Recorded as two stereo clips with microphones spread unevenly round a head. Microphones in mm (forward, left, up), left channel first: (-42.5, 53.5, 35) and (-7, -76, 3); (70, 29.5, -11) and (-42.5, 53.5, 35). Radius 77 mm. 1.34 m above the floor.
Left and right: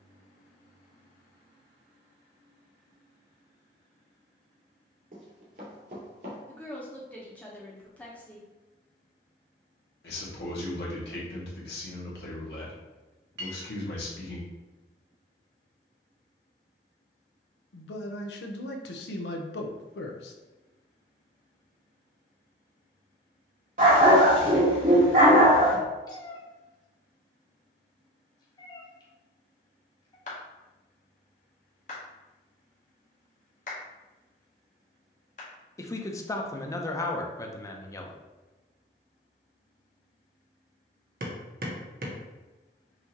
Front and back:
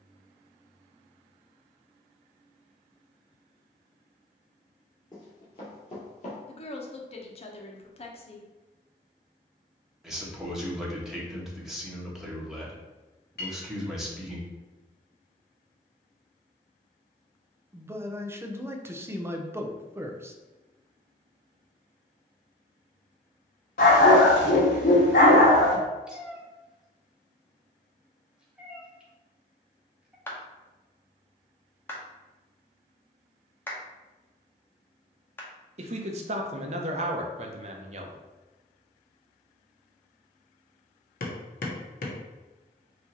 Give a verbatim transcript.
The girls looked at each other in perplexity. I suppose you would like to take them to the casino to play roulette? You'll excuse my speaking. But I should like to see my book first. If we could stop them another hour, cried the man in yellow.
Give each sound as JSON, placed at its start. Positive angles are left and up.
{"t": 5.1, "sound": "running footsteps", "azimuth_deg": -90, "distance_m": 1.6}
{"t": 6.5, "sound": "a woman speaking", "azimuth_deg": 25, "distance_m": 1.0}
{"t": 10.0, "sound": "a man speaking", "azimuth_deg": 80, "distance_m": 1.5}
{"t": 13.4, "sound": "a clink", "azimuth_deg": -50, "distance_m": 1.2}
{"t": 17.7, "sound": "a man speaking", "azimuth_deg": 95, "distance_m": 0.7}
{"t": 23.8, "sound": "a dog barking", "azimuth_deg": -30, "distance_m": 1.4}
{"t": 26.1, "sound": "a cat meowing", "azimuth_deg": 120, "distance_m": 0.7}
{"t": 30.3, "sound": "a clap", "azimuth_deg": 65, "distance_m": 1.1}
{"t": 35.8, "sound": "a man speaking", "azimuth_deg": 165, "distance_m": 0.6}
{"t": 41.2, "sound": "hammering", "azimuth_deg": -40, "distance_m": 0.8}